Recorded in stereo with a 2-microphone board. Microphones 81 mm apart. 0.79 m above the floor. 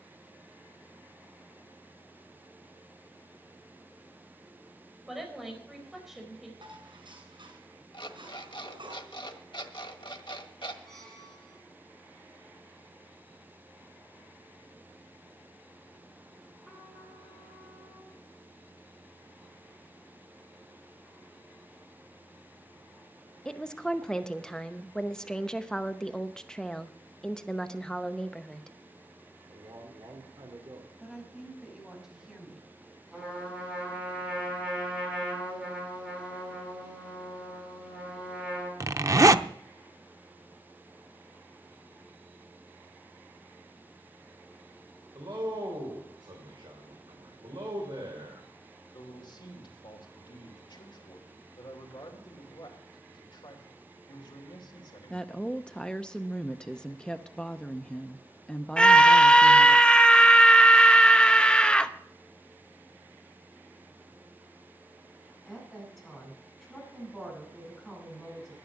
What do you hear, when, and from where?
5.1 s a woman speaking: 5° right (ahead or behind), 4 m
6.6 s dishes clattering: 85° right, 5.5 m
7.9 s an alarm clock: 75° left (ahead or behind), 1.6 m
10.8 s a squeak: 5° left (ahead or behind), 7.5 m
16.6 s a trumpet: 5° right (ahead or behind), 6.5 m
23.4 s a woman speaking: 10° left (ahead or behind), 0.8 m
29.5 s a man speaking: 65° right (ahead or behind), 1.8 m
31.0 s a woman speaking: 5° right (ahead or behind), 5 m
33.1 s a trumpet: 10° right (ahead or behind), 8.5 m
38.8 s a zipper: 40° right (ahead or behind), 0.6 m
45.1 s a man speaking: 65° right (ahead or behind), 3.5 m
48.9 s a man speaking: 70° left (ahead or behind), 3 m
55.1 s a woman speaking: 10° left (ahead or behind), 0.6 m
58.8 s a scream: 15° left (ahead or behind), 0.9 m
65.5 s a woman speaking: 5° left (ahead or behind), 8 m